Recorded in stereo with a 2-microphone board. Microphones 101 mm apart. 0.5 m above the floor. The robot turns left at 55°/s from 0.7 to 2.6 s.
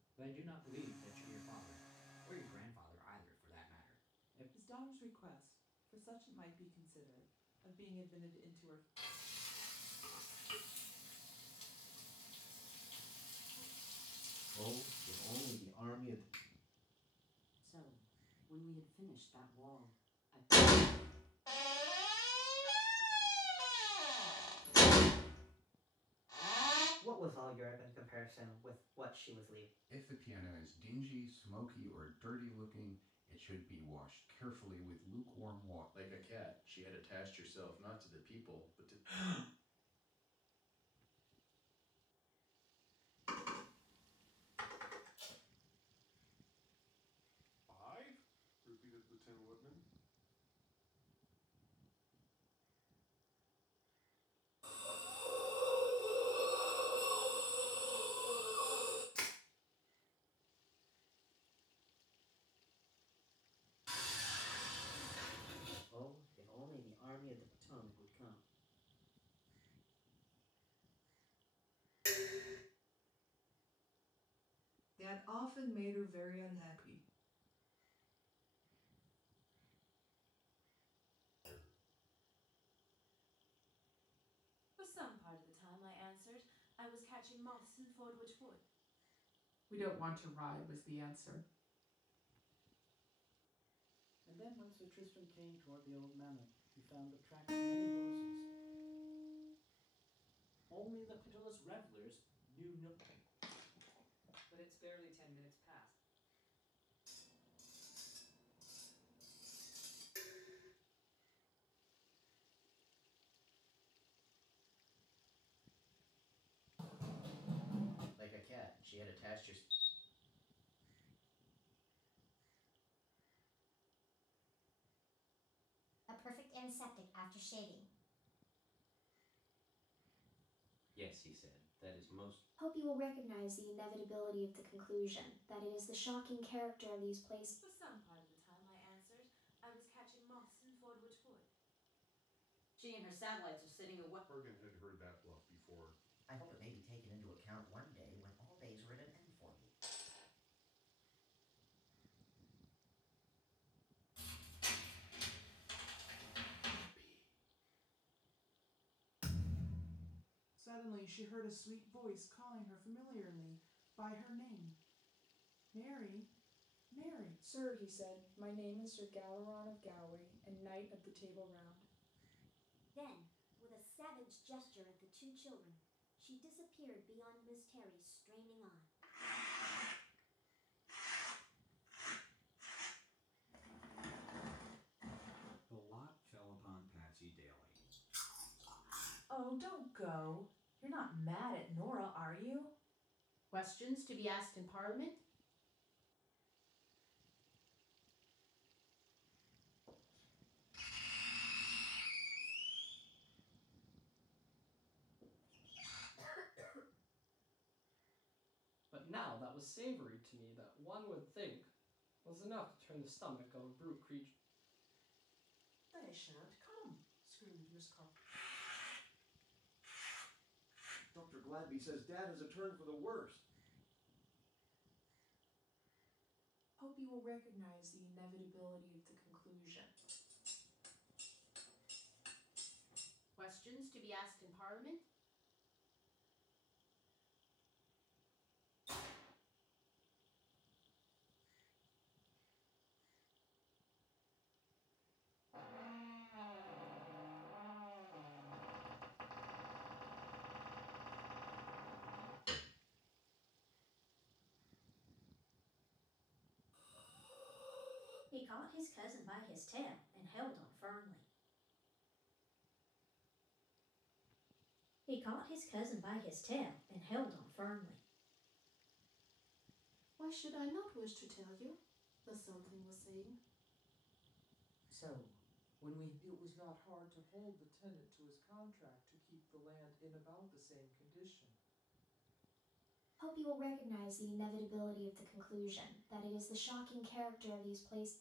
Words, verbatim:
But I do not believe that you're your father, or your grandfather either, for that matter. If his daughter's request, for such it might be considered, of being admitted into her... Oh, if only the army had... So, when we had finished that wall, I... What was all Europe in comparison with what she was leaving? If the piano is dingy, smoky, or dirty looking, it should be washed carefully with lukewarm water. Like a cat, she had attached herself not to the people, but to... I? Repeated the Tin Woodman. Army of the Potomac would come. They had often made her very unhappy. For some part of the time, I answered, I was catching moths in Fordwich Wood. We don't want to ride, was the answer. And then when Sir Tristram came toward the old manor, he found the track of many horses. Only the pitiless revelers knew nothing. But it's barely ten minutes past. Like a cat, she had attached her... A perfect antiseptic after shaving. Yes, he said. That is most... Hope you will recognize the inevitability of the conclusion, that it is the shocking character of these places. For some part of the time, I answered, I was catching moths in Fordwich Wood. She and her satellites are sitting away. Bergen had heard that bluff before. I hope it may be taken into account one day when all days are at an end for me. Suddenly she heard a sweet voice calling her familiarly by her name. Mary, Mary. Sir, he said, my name is Sir Galeron of Galway, and Knight of the Table Round. Then, with a savage gesture at the two children, she disappeared beyond Miss Terry's straining eye. The lot fell upon Patsy Daly. Oh, don't go. You're not mad at Nora, are you? Questions to be asked in Parliament? But now that was savory to me that one would think was enough to turn the stomach of a brute creature. They shan't come, screamed Miss Carter. Doctor Gladby says Dad has a turn for the worst. Hope you will recognize the inevitability of the conclusion. Questions to be asked in Parliament? He caught his cousin by his tail and held on firmly. He caught his cousin by his tail and held on firmly. Why should I not wish to tell you? The Sultan was saying. So, when we... It was not hard to hold the tenant to his contract to keep the land in about the same condition. Hope you will recognize the inevitability of the conclusion, that it is the shocking character of these places.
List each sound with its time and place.
0.2 s a man speaking: 5° right (ahead or behind), 0.8 m; by 4.4 s 20° left (ahead or behind), 0.8 m
4.5 s a woman speaking: 20° left (ahead or behind), 0.7 m
9.0 s frying: 70° left (ahead or behind), 1.0 m
14.5 s a man speaking: 55° left (ahead or behind), 1.0 m
16.3 s a finger snap: 50° left (ahead or behind), 1.1 m
17.6 s a woman speaking: 25° left (ahead or behind), 0.8 m
20.5 s a door slam: 35° left (ahead or behind), 0.6 m
27.0 s a man speaking: 20° right (ahead or behind), 1.3 m
29.9 s a man speaking: centre (ahead or behind), 1.9 m
35.9 s a man speaking: centre (ahead or behind), 1.1 m
39.0 s a gasp: 25° right (ahead or behind), 1.4 m
43.3 s typing on a keyboard: 20° right (ahead or behind), 1.8 m
45.2 s tape being pulled: 75° left (ahead or behind), 0.6 m
47.7 s a man speaking: 5° left (ahead or behind), 1.4 m
54.6 s a hiss: 35° right (ahead or behind), 0.8 m
59.1 s crushing: 10° left (ahead or behind), 0.7 m
63.9 s sawing: centre (ahead or behind), 1.4 m
65.9 s a man speaking: 30° left (ahead or behind), 1.5 m
72.0 s dishes clattering: 25° left (ahead or behind), 0.9 m
75.0 s a woman speaking: 5° left (ahead or behind), 2.0 m
81.5 s a clunk: 25° left (ahead or behind), 0.7 m
84.8 s a woman speaking: 40° right (ahead or behind), 0.9 m
89.7 s a woman speaking: 25° right (ahead or behind), 1.8 m
94.3 s a man speaking: 5° right (ahead or behind), 0.8 m
97.5 s a guitar: 35° right (ahead or behind), 0.5 m
100.7 s a man speaking: 20° left (ahead or behind), 1.2 m
103.0 s footsteps: 35° left (ahead or behind), 0.6 m; by 104.4 s 20° left (ahead or behind), 0.7 m
104.5 s a man speaking: 25° left (ahead or behind), 1.4 m
107.1 s a clink: 45° right (ahead or behind), 1.2 m
110.2 s dishes clattering: 30° right (ahead or behind), 0.9 m
116.8 s running footsteps: 10° right (ahead or behind), 0.7 m; by 118.1 s 50° right (ahead or behind), 1.4 m
118.2 s a man speaking: 45° left (ahead or behind), 1.6 m
119.7 s a camera shutter: centre (ahead or behind), 1.2 m
126.1 s a woman speaking: 40° left (ahead or behind), 0.8 m
131.0 s a man speaking: 10° right (ahead or behind), 1.7 m
132.6 s a woman speaking: 15° right (ahead or behind), 0.9 m
137.6 s a woman speaking: 15° left (ahead or behind), 1.4 m
142.8 s a woman speaking: 20° left (ahead or behind), 1.2 m
144.3 s a man speaking: 20° left (ahead or behind), 0.9 m
146.3 s a man speaking: centre (ahead or behind), 2.0 m
149.8 s a dropped coin: 30° left (ahead or behind), 0.7 m
154.2 s a squeak: 45° left (ahead or behind), 0.8 m
157.0 s whispering: 20° left (ahead or behind), 0.7 m
159.2 s a thud: 15° right (ahead or behind), 0.9 m
160.6 s a woman speaking: 25° left (ahead or behind), 1.3 m
167.4 s a woman speaking: 5° right (ahead or behind), 1.0 m
172.9 s a woman speaking: 10° right (ahead or behind), 0.8 m
179.0 s tearing paper: 35° left (ahead or behind), 0.5 m
185.7 s a man speaking: 5° left (ahead or behind), 1.0 m
187.8 s chewing: 15° right (ahead or behind), 0.7 m
189.3 s a woman speaking: 20° right (ahead or behind), 1.5 m
193.5 s a woman speaking: 25° left (ahead or behind), 0.7 m
199.9 s writing: 40° right (ahead or behind), 1.2 m
206.2 s a cough: 55° left (ahead or behind), 1.2 m
208.9 s a man speaking: 10° right (ahead or behind), 0.9 m
215.9 s a woman speaking: centre (ahead or behind), 1.8 m
218.2 s tearing paper: centre (ahead or behind), 2 m
221.1 s a man speaking: 20° right (ahead or behind), 0.8 m
226.8 s a woman speaking: 25° right (ahead or behind), 1.0 m
230.0 s scissors: 75° left (ahead or behind), 0.9 m
233.4 s a woman speaking: 5° right (ahead or behind), 1.5 m
238.9 s a gunshot: 20° right (ahead or behind), 0.9 m
245.5 s a squeak: 45° right (ahead or behind), 1.2 m
252.5 s a piano: 60° left (ahead or behind), 1.0 m
256.7 s a hiss: 15° left (ahead or behind), 1.5 m
258.3 s a woman speaking: 35° right (ahead or behind), 1.5 m
265.1 s a woman speaking: 35° left (ahead or behind), 1.2 m
270.2 s a woman speaking: 25° right (ahead or behind), 0.9 m
274.9 s a woman speaking: 45° left (ahead or behind), 1.1 m
276.2 s a woman speaking: 25° right (ahead or behind), 0.9 m
283.2 s a woman speaking: 40° right (ahead or behind), 1.9 m